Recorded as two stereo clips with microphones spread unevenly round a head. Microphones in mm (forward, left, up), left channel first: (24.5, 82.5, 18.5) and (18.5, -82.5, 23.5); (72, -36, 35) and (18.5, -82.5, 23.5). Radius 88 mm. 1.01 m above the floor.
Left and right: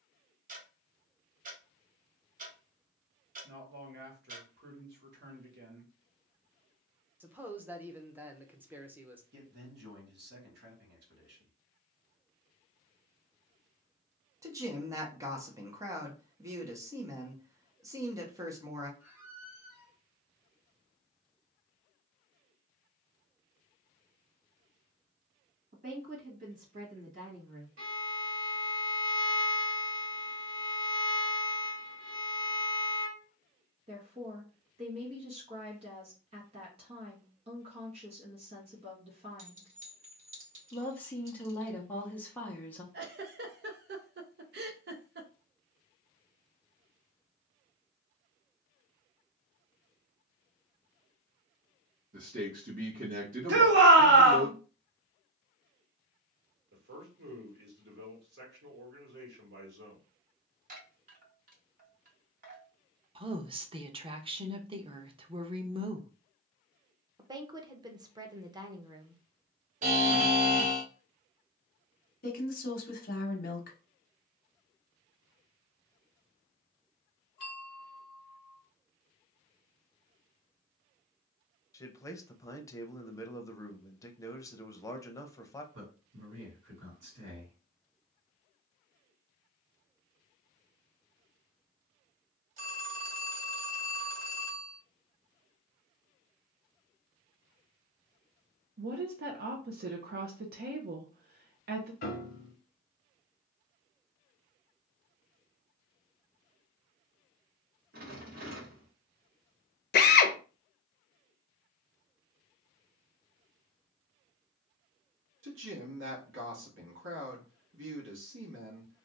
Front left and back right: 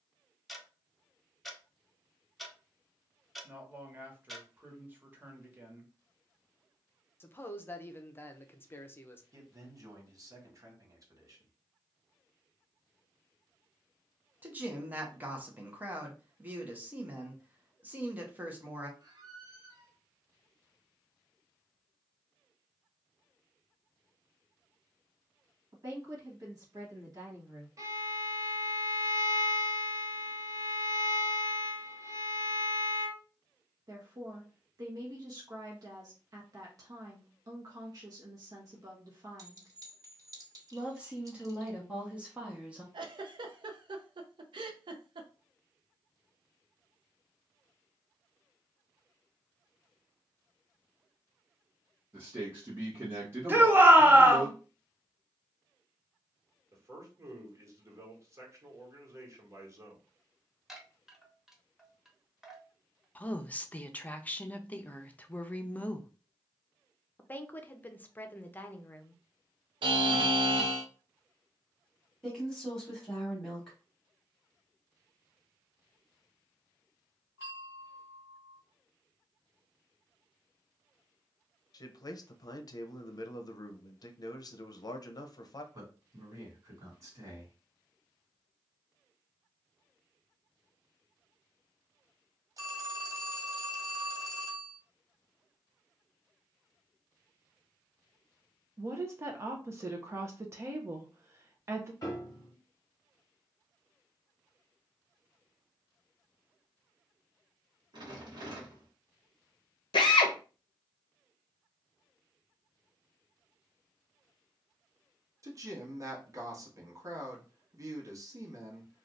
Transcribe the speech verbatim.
Not long after, Prudence returned again. Suppose that even then the conspiracy was... It then joined his second trapping expedition. To Jim, that gossiping crowd, viewed as seamen, seemed at first more... A banquet had been spread in the dining room. Therefore, they may be described as, at that time, unconscious in the sense above defined. Love seemed to light up all his fires on... The stakes to be connected... To The first move is to develop sectional organization by zone. Suppose the attraction of the earth were removed. A banquet had been spread in the dining room. Thicken the sauce with flour and milk. She had placed the pine table in the middle of the room, and Dick noticed that it was large enough for five. But Maria could not stay. What is that opposite across the table? At the... To Jim, that gossiping crowd, viewed as seamen,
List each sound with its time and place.
0.5 s ticking: 50° right, 0.9 m
3.4 s a man speaking: 80° right, 1.3 m
7.2 s a man speaking: 15° right, 0.6 m
9.3 s a man speaking: 115° right, 1.6 m
14.4 s a man speaking: 150° right, 0.8 m
19.0 s a squeak: 170° right, 0.6 m
25.7 s a woman speaking: 135° right, 1.5 m
27.8 s a violin: 100° right, 1.7 m
33.9 s a woman speaking: 145° right, 0.9 m
39.4 s a clink: 105° right, 1.6 m
40.7 s a woman speaking: 160° left, 0.7 m
42.9 s a giggle: 130° right, 0.6 m
52.1 s a man speaking: 110° right, 1.1 m
53.5 s a shout: 80° right, 1.1 m
56.7 s a man speaking: 105° right, 1.5 m
60.7 s a chime: 60° right, 1.3 m
63.1 s a woman speaking: 30° right, 0.7 m
67.2 s a woman speaking: 30° right, 0.7 m
69.8 s a buzzer: 145° right, 0.7 m
72.2 s a woman speaking: 130° left, 0.9 m
77.4 s a bell: 145° left, 1.0 m
81.7 s a man speaking: 25° left, 0.7 m
85.7 s a man speaking: 95° right, 1.7 m
92.6 s a phone ringing: 100° right, 1.7 m
98.8 s a woman speaking: 105° right, 0.6 m
102.0 s a piano: 70° left, 1.0 m
107.9 s a rattle: 135° right, 1.0 m
109.9 s a drill: 60° left, 0.5 m
115.4 s a man speaking: 100° right, 1.2 m